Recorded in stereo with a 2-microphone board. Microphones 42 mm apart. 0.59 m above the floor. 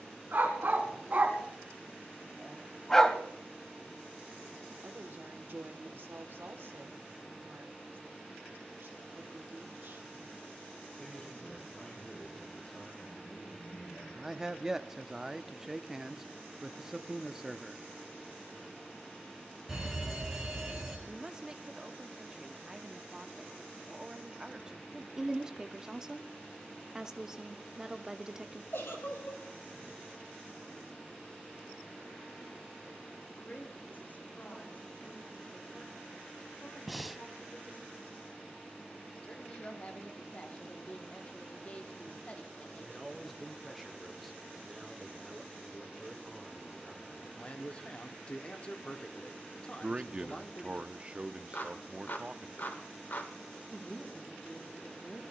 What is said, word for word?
Others are enjoying themselves also over at the beach. I have yet, says I, to shake hands with the subpoena server. We must make for the open country and hide in the closet, or in the art. In the newspapers also? Asked Lucy, nettled by the detective. Certainly you're having a passion of being mentally engaged in the study. There had always been pressure groups, and now they developed into a third arm. The plan was found to answer perfectly. During dinner, Torres showed himself more talkative.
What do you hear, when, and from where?
0.3 s a dog barking: 50° right (ahead or behind), 3 m; by 3.2 s 20° left (ahead or behind), 1.3 m
4.8 s a woman speaking: 60° right (ahead or behind), 1.7 m
11.0 s a man speaking: 15° left (ahead or behind), 9 m
14.2 s a man speaking: 10° right (ahead or behind), 0.6 m
19.7 s an alarm: 10° right (ahead or behind), 5 m
21.1 s a woman speaking: 20° right (ahead or behind), 1.2 m
25.2 s a woman speaking: 15° right (ahead or behind), 1.0 m
28.7 s a giggle: 80° left, 4 m
33.4 s a woman speaking: 40° left (ahead or behind), 6.5 m
36.9 s breathing: centre (ahead or behind), 0.6 m
39.2 s a woman speaking: 35° left (ahead or behind), 1.5 m
42.8 s a man speaking: 5° left (ahead or behind), 1.4 m
47.2 s a man speaking: 30° left (ahead or behind), 1.4 m
49.8 s a man speaking: 25° right (ahead or behind), 0.6 m
51.5 s a clap: 50° left (ahead or behind), 1.6 m
53.7 s a woman speaking: 15° left (ahead or behind), 1.9 m